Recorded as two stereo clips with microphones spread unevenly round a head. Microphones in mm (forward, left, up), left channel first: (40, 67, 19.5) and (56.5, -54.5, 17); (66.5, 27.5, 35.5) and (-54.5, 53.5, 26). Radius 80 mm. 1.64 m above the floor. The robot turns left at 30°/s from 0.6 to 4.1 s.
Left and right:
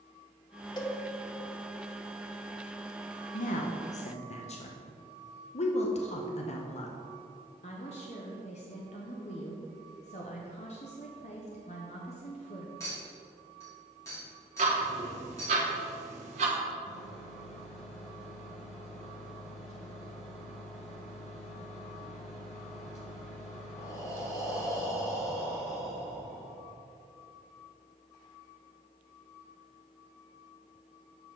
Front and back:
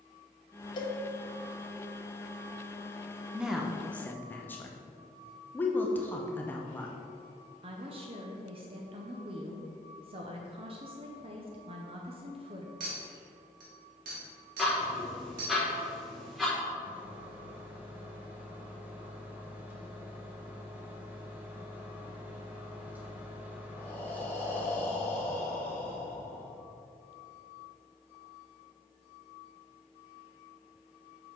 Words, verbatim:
Now, said the bachelor, we will talk about love. I was sure they stepped on a wheel, so I cautiously placed my moccasined foot.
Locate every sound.
0.8 s a cowbell: 40° left, 1.2 m; by 0.9 s 35° left, 1.2 m
3.3 s a woman speaking: 85° left, 0.8 m; by 7.0 s 65° left, 0.8 m
7.6 s a woman speaking: 130° left, 0.7 m
12.8 s a clink: 170° left, 1.8 m
14.6 s ticking: 95° right, 0.9 m
16.9 s a microwave: 90° left, 1.2 m
23.8 s breathing: 45° left, 1.3 m